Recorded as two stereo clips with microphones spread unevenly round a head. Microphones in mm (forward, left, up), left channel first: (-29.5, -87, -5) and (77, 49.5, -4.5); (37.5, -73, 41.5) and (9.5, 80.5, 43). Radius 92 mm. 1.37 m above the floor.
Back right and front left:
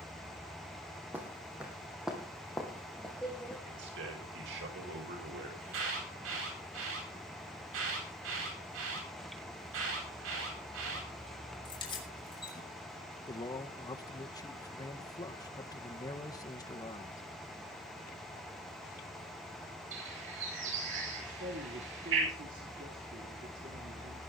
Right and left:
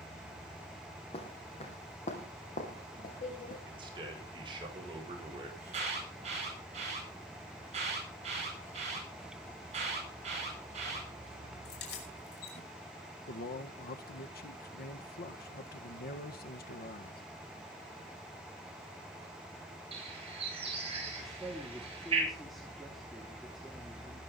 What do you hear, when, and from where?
1.1 s footsteps: 25° right, 4 m; by 3.6 s 45° right, 5 m
3.7 s a man speaking: 40° left, 7 m
5.6 s an alarm: 55° left, 9 m
11.7 s keys jangling: 65° right, 5.5 m
13.3 s a man speaking: 60° right, 1.8 m
19.9 s a bird: 45° left, 7.5 m
21.2 s a man speaking: 10° left, 3 m